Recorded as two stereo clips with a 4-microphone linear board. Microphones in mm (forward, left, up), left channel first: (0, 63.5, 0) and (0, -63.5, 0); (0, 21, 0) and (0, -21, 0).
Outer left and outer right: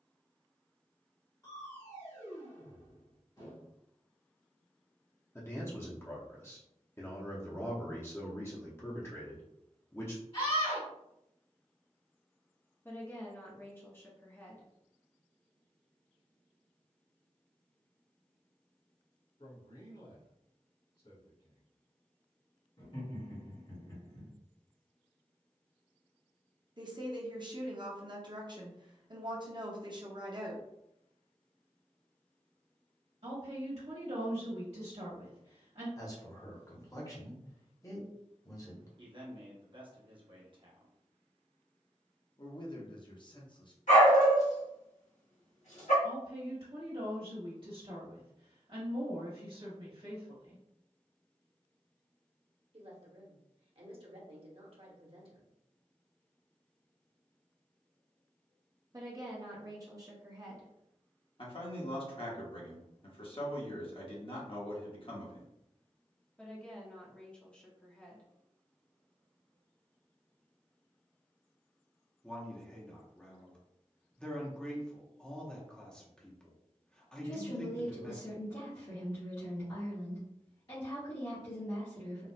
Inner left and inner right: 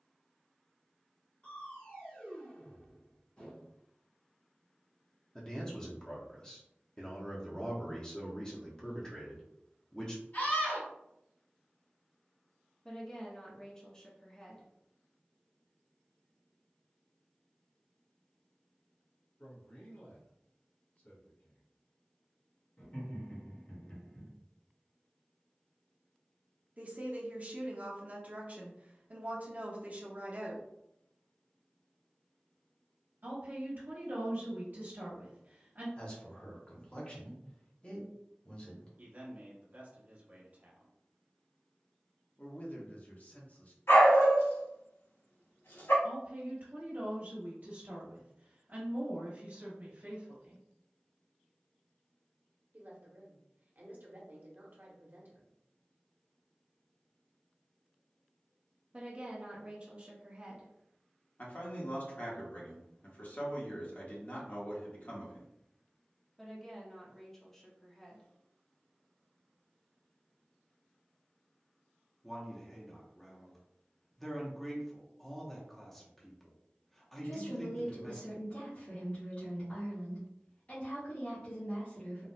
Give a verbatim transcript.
A dance was in progress in honor of the robbery so recently perpetrated, which... But again Aunt Rachel shook her head. From Greenland, said the king. They say they hear shooting off in that direction and want to know if they shall ride out. I'll pay you twenty dollars a week to start with. And as for her complexion, it wasn't. He then made the best of his way to town. Or whither does your senseless... I'll pay you twenty dollars a week to start with, and more if you serve me faithfully. He left the room, and Mister Redmayne did not try to prevent her. But again Aunt Rachel shook her head. I finally lost track of Brigham, and for several years I did not know what had become of him. But again Aunt Rachel shook her head. Juanita Haydock rattled. They're ungrateful, all that class of people. I do think the domestic... it was certain death for him to return to Ireland. And how could he act as ambassador for...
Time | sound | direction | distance
1.4 | crushing | 30° left (ahead or behind) | 1.4 m
5.3 | a man speaking | 20° left (ahead or behind) | 0.7 m
10.3 | a scream | 50° left (ahead or behind) | 2.0 m
12.8 | a woman speaking | 20° left (ahead or behind) | 0.6 m
19.4 | a man speaking | 45° left (ahead or behind) | 1.8 m
22.8 | laughter | 45° left (ahead or behind) | 1.5 m
26.8 | a woman speaking | 35° right (ahead or behind) | 0.8 m
33.2 | a woman speaking | 50° right (ahead or behind) | 1.3 m
36.0 | a man speaking | 25° left (ahead or behind) | 1.0 m
39.0 | a man speaking | 40° right (ahead or behind) | 0.9 m
42.4 | a man speaking | 40° left (ahead or behind) | 0.8 m
43.9 | a dog barking | 80° left | 1.1 m
46.0 | a woman speaking | 40° right (ahead or behind) | 1.4 m
52.7 | a woman speaking | 50° right (ahead or behind) | 1.1 m
58.9 | a woman speaking | 30° right (ahead or behind) | 0.7 m
61.4 | a man speaking | 45° left (ahead or behind) | 1.1 m
66.4 | a woman speaking | 10° left (ahead or behind) | 0.8 m
72.2 | a man speaking | 5° left (ahead or behind) | 0.6 m
77.2 | a woman speaking | 45° left (ahead or behind) | 1.5 m